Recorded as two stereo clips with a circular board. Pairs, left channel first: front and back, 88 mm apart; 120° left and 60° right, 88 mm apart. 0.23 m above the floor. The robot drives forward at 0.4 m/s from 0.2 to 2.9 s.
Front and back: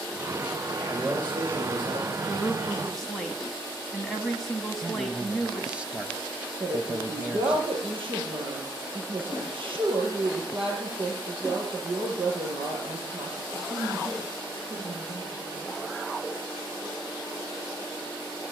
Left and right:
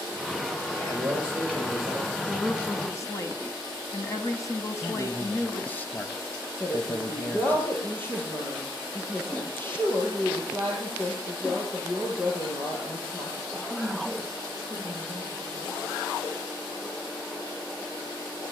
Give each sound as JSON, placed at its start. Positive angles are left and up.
{"t": 0.7, "sound": "a man speaking", "azimuth_deg": -140, "distance_m": 9.0}
{"t": 2.3, "sound": "a woman speaking", "azimuth_deg": 70, "distance_m": 1.5}
{"t": 4.8, "sound": "a man speaking", "azimuth_deg": 125, "distance_m": 0.9}
{"t": 6.6, "sound": "a woman speaking", "azimuth_deg": -175, "distance_m": 5.5}
{"t": 13.5, "sound": "a woman speaking", "azimuth_deg": -155, "distance_m": 5.0}